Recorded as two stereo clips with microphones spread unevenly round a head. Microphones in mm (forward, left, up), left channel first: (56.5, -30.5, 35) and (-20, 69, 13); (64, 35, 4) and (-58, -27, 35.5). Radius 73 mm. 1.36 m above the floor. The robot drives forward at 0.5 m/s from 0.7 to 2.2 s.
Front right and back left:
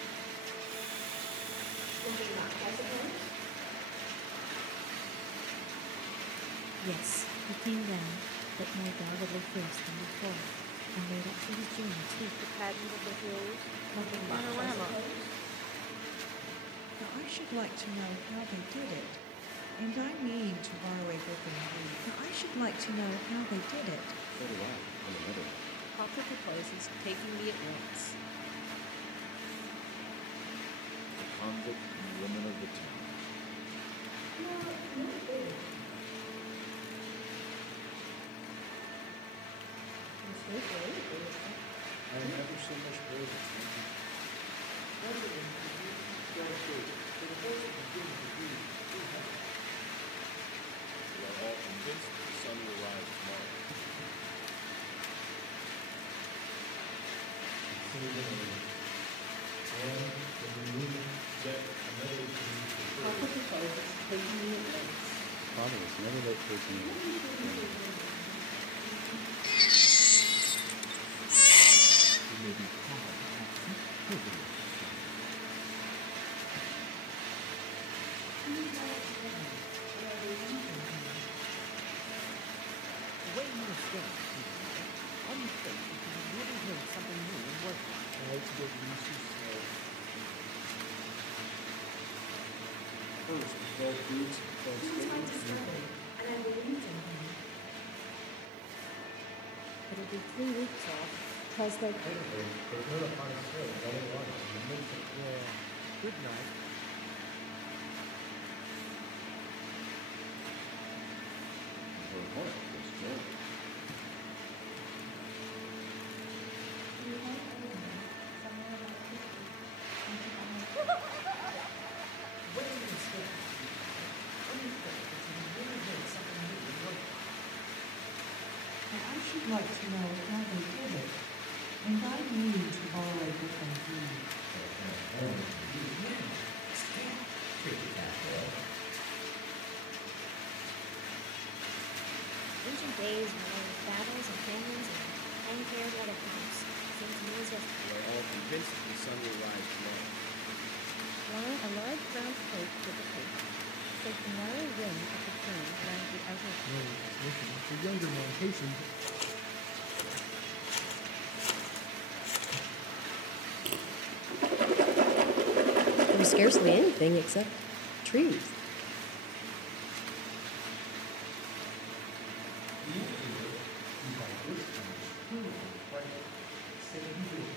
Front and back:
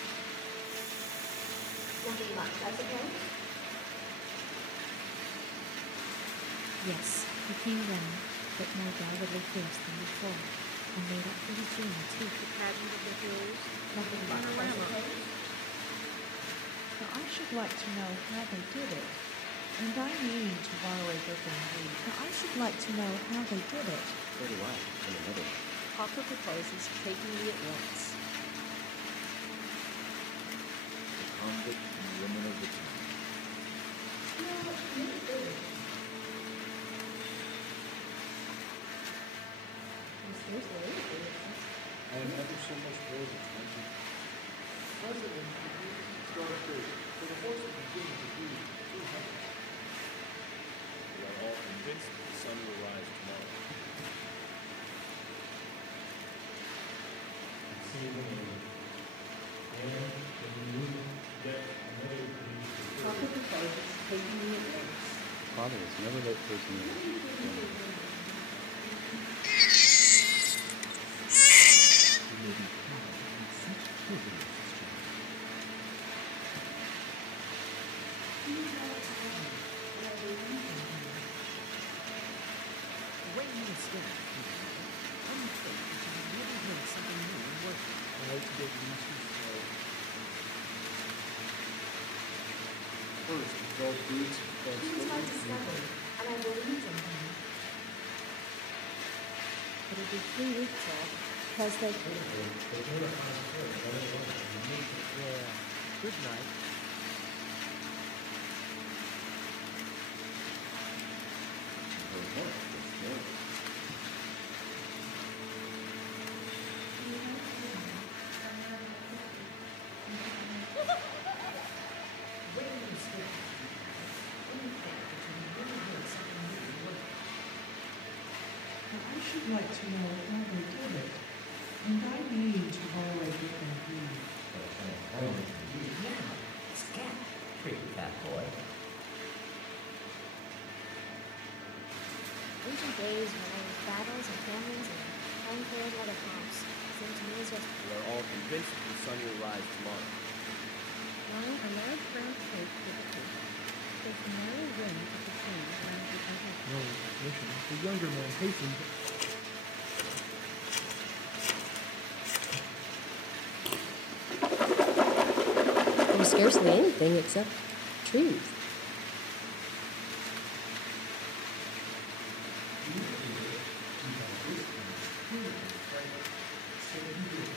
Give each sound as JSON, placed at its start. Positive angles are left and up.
{"t": 2.0, "sound": "a woman speaking", "azimuth_deg": 90, "distance_m": 6.5}
{"t": 6.8, "sound": "a woman speaking", "azimuth_deg": 165, "distance_m": 1.5}
{"t": 12.4, "sound": "a woman speaking", "azimuth_deg": -160, "distance_m": 0.6}
{"t": 13.9, "sound": "a woman speaking", "azimuth_deg": 85, "distance_m": 9.0}
{"t": 17.0, "sound": "a woman speaking", "azimuth_deg": 125, "distance_m": 2.0}
{"t": 22.1, "sound": "a woman speaking", "azimuth_deg": -45, "distance_m": 1.5}
{"t": 24.3, "sound": "a man speaking", "azimuth_deg": -95, "distance_m": 1.5}
{"t": 25.9, "sound": "a woman speaking", "azimuth_deg": -35, "distance_m": 1.0}
{"t": 31.2, "sound": "a man speaking", "azimuth_deg": -5, "distance_m": 1.0}
{"t": 34.4, "sound": "a woman speaking", "azimuth_deg": 85, "distance_m": 7.5}
{"t": 40.2, "sound": "a woman speaking", "azimuth_deg": -175, "distance_m": 2.5}
{"t": 42.1, "sound": "a man speaking", "azimuth_deg": 150, "distance_m": 4.0}
{"t": 45.0, "sound": "a man speaking", "azimuth_deg": -95, "distance_m": 4.5}
{"t": 51.1, "sound": "a man speaking", "azimuth_deg": -5, "distance_m": 1.9}
{"t": 57.7, "sound": "a man speaking", "azimuth_deg": 50, "distance_m": 6.0}
{"t": 63.0, "sound": "a woman speaking", "azimuth_deg": 170, "distance_m": 3.0}
{"t": 65.4, "sound": "a man speaking", "azimuth_deg": 140, "distance_m": 0.8}
{"t": 66.8, "sound": "a woman speaking", "azimuth_deg": -15, "distance_m": 4.0}
{"t": 69.4, "sound": "a baby crying", "azimuth_deg": -5, "distance_m": 1.4}
{"t": 72.3, "sound": "a woman speaking", "azimuth_deg": -150, "distance_m": 1.1}
{"t": 78.4, "sound": "a woman speaking", "azimuth_deg": 175, "distance_m": 6.5}
{"t": 83.3, "sound": "a man speaking", "azimuth_deg": -155, "distance_m": 1.2}
{"t": 88.2, "sound": "a man speaking", "azimuth_deg": 85, "distance_m": 1.3}
{"t": 93.3, "sound": "a man speaking", "azimuth_deg": -35, "distance_m": 3.0}
{"t": 94.8, "sound": "a woman speaking", "azimuth_deg": -45, "distance_m": 6.5}
{"t": 99.9, "sound": "a woman speaking", "azimuth_deg": -105, "distance_m": 2.0}
{"t": 102.0, "sound": "a man speaking", "azimuth_deg": 30, "distance_m": 5.5}
{"t": 105.1, "sound": "a woman speaking", "azimuth_deg": 95, "distance_m": 0.9}
{"t": 112.0, "sound": "a man speaking", "azimuth_deg": 180, "distance_m": 2.5}
{"t": 117.0, "sound": "a woman speaking", "azimuth_deg": -170, "distance_m": 9.0}
{"t": 120.8, "sound": "laughter", "azimuth_deg": 65, "distance_m": 0.6}
{"t": 122.5, "sound": "a man speaking", "azimuth_deg": 10, "distance_m": 7.0}
{"t": 128.9, "sound": "a woman speaking", "azimuth_deg": 55, "distance_m": 10.0}
{"t": 134.5, "sound": "a man speaking", "azimuth_deg": -85, "distance_m": 8.5}
{"t": 136.0, "sound": "a man speaking", "azimuth_deg": -55, "distance_m": 7.0}
{"t": 142.6, "sound": "a woman speaking", "azimuth_deg": 90, "distance_m": 2.0}
{"t": 147.8, "sound": "a man speaking", "azimuth_deg": -50, "distance_m": 0.9}
{"t": 151.3, "sound": "a woman speaking", "azimuth_deg": 25, "distance_m": 0.7}
{"t": 156.7, "sound": "a man speaking", "azimuth_deg": -75, "distance_m": 1.3}
{"t": 158.9, "sound": "scissors", "azimuth_deg": -15, "distance_m": 2.5}
{"t": 163.7, "sound": "a whoosh", "azimuth_deg": 115, "distance_m": 4.0}
{"t": 166.1, "sound": "a woman speaking", "azimuth_deg": -25, "distance_m": 1.1}
{"t": 172.8, "sound": "a man speaking", "azimuth_deg": -150, "distance_m": 8.5}